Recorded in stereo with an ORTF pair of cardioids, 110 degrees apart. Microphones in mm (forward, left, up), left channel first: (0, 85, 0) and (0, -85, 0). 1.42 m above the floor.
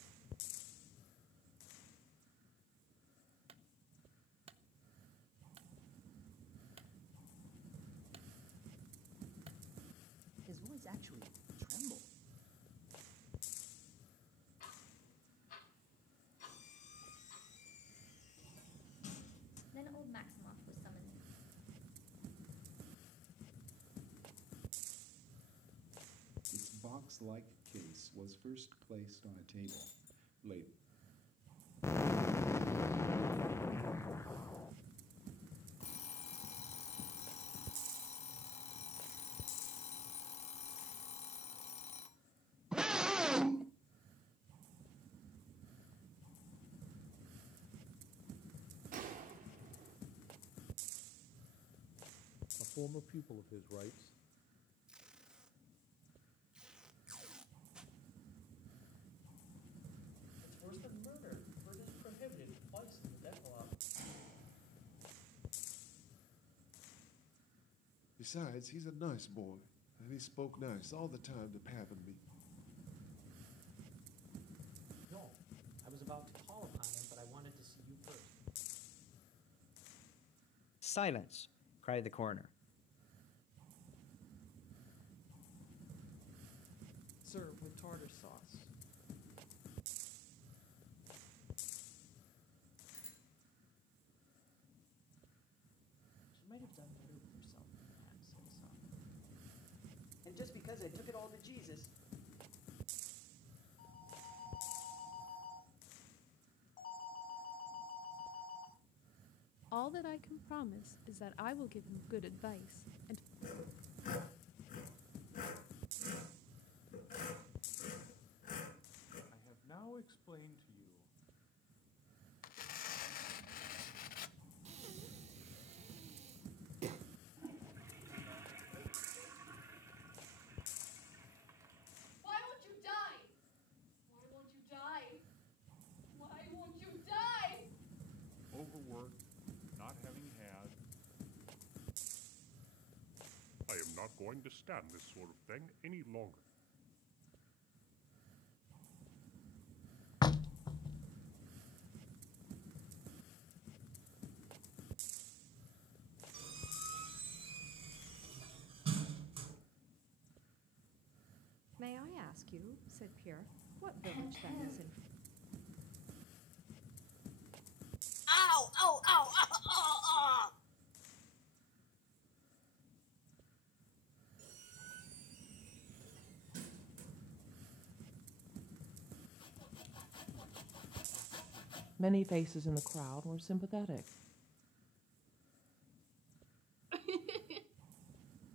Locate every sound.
3.5 s a clunk: 40° right, 1.3 m
10.5 s a man speaking: 20° right, 1.7 m
14.6 s ticking: 60° left, 8 m
16.4 s a squeak: 50° left, 1.7 m
19.7 s a woman speaking: 65° left, 3.5 m
26.5 s a man speaking: 45° right, 2.5 m
29.6 s breaking glass: 60° left, 7.5 m
31.8 s an explosion: 15° left, 1.2 m
35.8 s an alarm clock: 40° left, 1.7 m
42.7 s a scream: 5° right, 1.1 m
48.9 s a gunshot: 55° right, 3 m
52.6 s a man speaking: 65° left, 0.8 m
54.9 s tape being pulled: 5° right, 2 m
60.4 s a woman speaking: 60° left, 9.5 m
64.0 s a gunshot: 55° left, 8.5 m
68.2 s a man speaking: 50° left, 1.4 m
75.1 s a man speaking: 30° right, 4.5 m
80.8 s a man speaking: 40° left, 0.7 m
87.2 s a woman speaking: 55° left, 1.4 m
92.9 s a bicycle bell: 15° left, 3 m
96.3 s a man speaking: 25° left, 3.5 m
100.2 s a man speaking: 20° left, 4.5 m
103.8 s a phone ringing: 65° left, 8 m
109.7 s a woman speaking: 70° left, 0.5 m
113.4 s sawing: 60° left, 7.5 m
119.3 s a man speaking: 25° left, 2.5 m
122.4 s tearing paper: 60° left, 0.9 m
124.7 s breathing: 45° right, 1.1 m
127.4 s a toilet flushing: 20° right, 4 m
132.2 s a shout: 60° left, 9.5 m
138.5 s a man speaking: 5° right, 2 m
143.7 s a man speaking: 65° right, 0.8 m
150.2 s knocking: 25° left, 0.6 m
156.3 s a squeak: 35° right, 6 m
161.8 s a woman speaking: 65° right, 1.2 m
164.0 s throat clearing: 60° left, 9 m
168.3 s a shout: 25° left, 0.7 m
174.4 s a squeak: 60° right, 2.5 m
179.4 s sawing: 30° left, 2.5 m
182.0 s a woman speaking: 5° right, 0.5 m
186.9 s laughter: 40° right, 1.0 m